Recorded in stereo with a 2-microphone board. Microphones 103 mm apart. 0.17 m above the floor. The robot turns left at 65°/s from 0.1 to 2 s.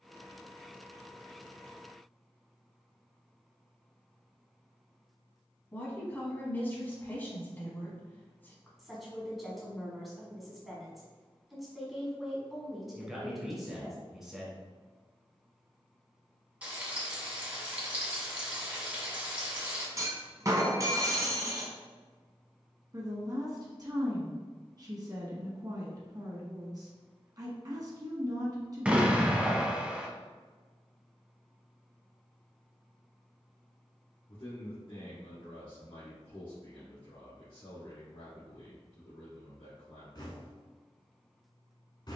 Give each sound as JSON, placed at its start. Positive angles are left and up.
{"t": 5.7, "sound": "a woman speaking", "side_deg": 20, "distance_m": 1.1}
{"t": 8.8, "sound": "a woman speaking", "side_deg": 0, "distance_m": 1.4}
{"t": 12.9, "sound": "a man speaking", "side_deg": -5, "distance_m": 1.3}
{"t": 16.6, "sound": "frying", "side_deg": -15, "distance_m": 1.3}
{"t": 20.0, "sound": "a clunk", "side_deg": -30, "distance_m": 0.8}
{"t": 22.9, "sound": "a woman speaking", "side_deg": -40, "distance_m": 1.2}
{"t": 28.9, "sound": "an explosion", "side_deg": -10, "distance_m": 0.6}
{"t": 34.3, "sound": "a man speaking", "side_deg": 60, "distance_m": 1.9}
{"t": 40.1, "sound": "knocking", "side_deg": 45, "distance_m": 1.0}